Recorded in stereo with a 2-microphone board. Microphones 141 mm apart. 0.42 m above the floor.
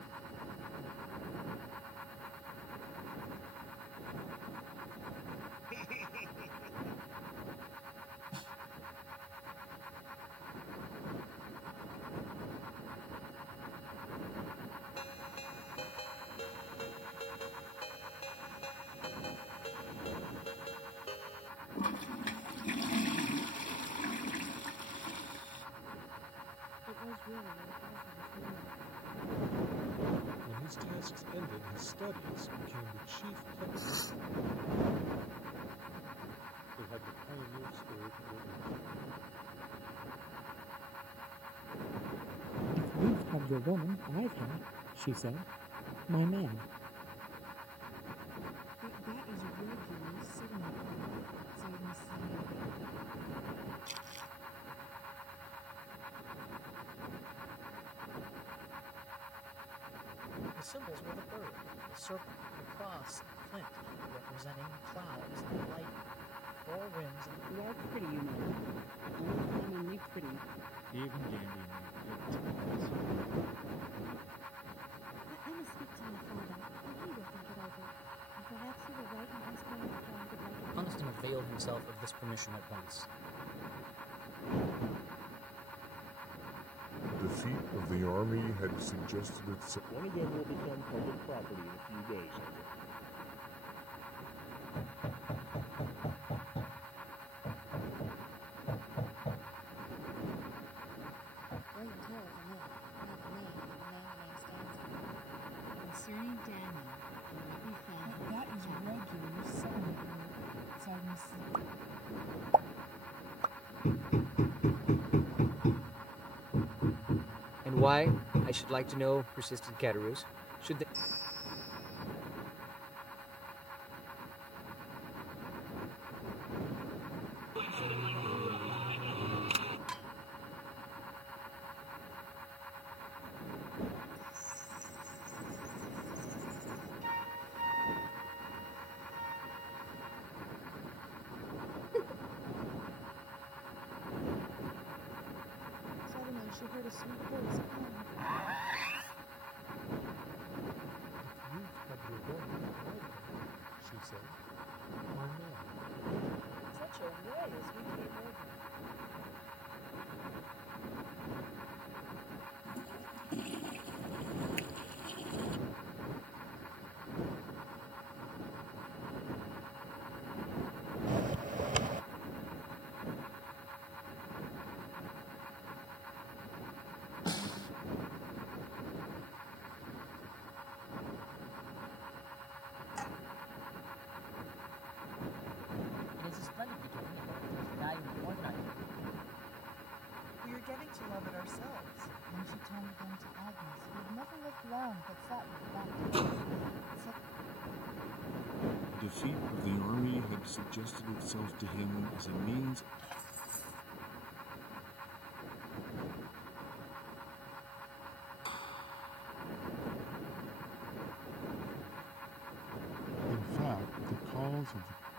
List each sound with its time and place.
5.7 s laughter: 75° left (ahead or behind)
8.3 s a snare drum: 40° right (ahead or behind)
15.0 s a ringtone: 50° left (ahead or behind)
21.8 s a toilet flushing: 70° left (ahead or behind)
26.9 s a woman speaking: 45° right (ahead or behind)
30.4 s a man speaking: 45° right (ahead or behind)
33.8 s tearing paper: 25° left (ahead or behind)
36.8 s a man speaking: 25° right (ahead or behind)
42.8 s a man speaking: 50° right (ahead or behind)
48.8 s a woman speaking: 65° left (ahead or behind)
53.9 s crumpling: 70° right (ahead or behind)
60.6 s a man speaking: 5° right (ahead or behind)
67.5 s a woman speaking: 55° right (ahead or behind)
70.9 s a man speaking: 75° left (ahead or behind)
75.3 s a woman speaking: 15° left (ahead or behind)
80.7 s a man speaking: 30° right (ahead or behind)
87.1 s a man speaking: 20° right (ahead or behind)
89.9 s a man speaking: 45° left (ahead or behind)
94.8 s hammering: 50° left (ahead or behind)
101.7 s a woman speaking: 35° left (ahead or behind)
105.8 s a woman speaking: 70° left (ahead or behind)
108.0 s a woman speaking: 70° right (ahead or behind)
111.5 s a pop: 60° right (ahead or behind)
113.8 s hammering: 70° left (ahead or behind)
117.7 s a man speaking: 5° right (ahead or behind)
120.9 s a bell: 55° right (ahead or behind)
127.5 s a clap: 50° right (ahead or behind)
129.9 s dishes clattering: 5° right (ahead or behind)
134.2 s a drill: 70° right (ahead or behind)
137.0 s a flute: 70° right (ahead or behind)
141.9 s a giggle: centre (ahead or behind)
146.1 s a woman speaking: 75° right (ahead or behind)
148.2 s a zipper: 10° right (ahead or behind)
151.2 s a man speaking: 35° right (ahead or behind)
156.7 s a woman speaking: 55° right (ahead or behind)
162.7 s a toilet flushing: 80° left
164.6 s a finger snap: 15° left (ahead or behind)
171.1 s a bell: 70° right (ahead or behind)
177.3 s a snare drum: 30° left (ahead or behind)
183.0 s dishes clattering: centre (ahead or behind)
186.2 s a man speaking: 30° right (ahead or behind)
190.4 s a woman speaking: 5° right (ahead or behind)
192.3 s a woman speaking: 25° right (ahead or behind)
196.1 s a microwave: 45° right (ahead or behind)
198.9 s a man speaking: 50° left (ahead or behind)
203.0 s keys jangling: 10° right (ahead or behind)
208.4 s a clap: 40° left (ahead or behind)
213.3 s a man speaking: centre (ahead or behind)